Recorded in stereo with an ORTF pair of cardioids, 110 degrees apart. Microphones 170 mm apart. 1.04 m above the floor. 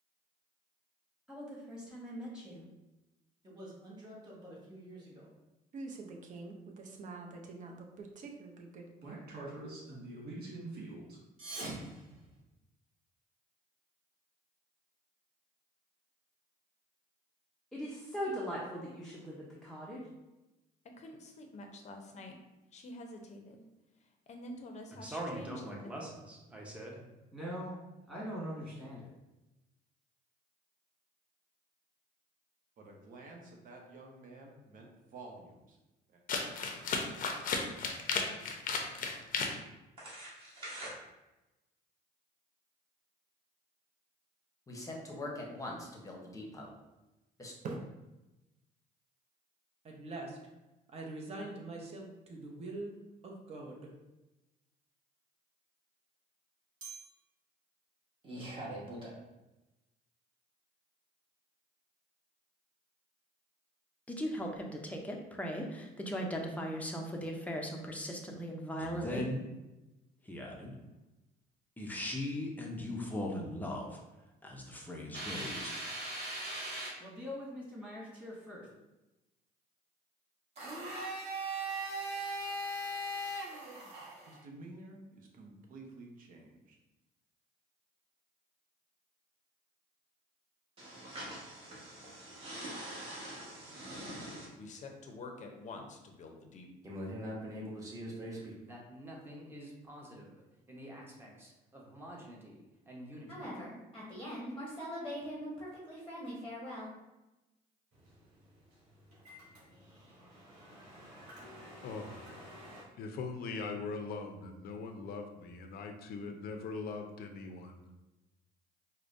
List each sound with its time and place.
1.3 s a woman speaking: 5° right, 1.3 m
3.4 s a man speaking: 25° right, 1.4 m
5.7 s a woman speaking: 50° right, 0.7 m
9.0 s a man speaking: 70° right, 1.7 m
11.4 s a thud: 55° right, 1.4 m
17.7 s a woman speaking: 5° left, 0.6 m
20.9 s a woman speaking: 40° left, 0.6 m
24.9 s a man speaking: 10° right, 0.8 m
27.3 s a man speaking: 5° right, 1.8 m
32.8 s a man speaking: 55° right, 0.9 m
36.3 s crumpling: 50° left, 0.6 m
40.0 s tearing paper: 30° right, 1.5 m
44.7 s a man speaking: 20° left, 0.8 m
47.6 s a splash: 50° right, 0.5 m
49.9 s a woman speaking: 40° right, 0.9 m
56.8 s a chime: 50° right, 1.6 m
58.2 s a man speaking: 30° right, 1.3 m
64.1 s a woman speaking: 10° left, 0.5 m
68.8 s a man speaking: 10° left, 0.5 m
75.1 s a hiss: 70° right, 1.4 m
77.0 s a man speaking: 5° right, 1.7 m
80.5 s a blender: 40° right, 1.3 m
84.3 s a man speaking: 55° right, 0.8 m
90.8 s breathing: 35° right, 1.3 m
94.6 s a man speaking: 45° left, 0.6 m
96.8 s a man speaking: 20° right, 1.1 m
98.6 s a man speaking: 15° right, 0.9 m
103.3 s a woman speaking: 5° left, 1.0 m
107.9 s a microwave: 45° right, 2.0 m
111.8 s a man speaking: 65° left, 0.5 m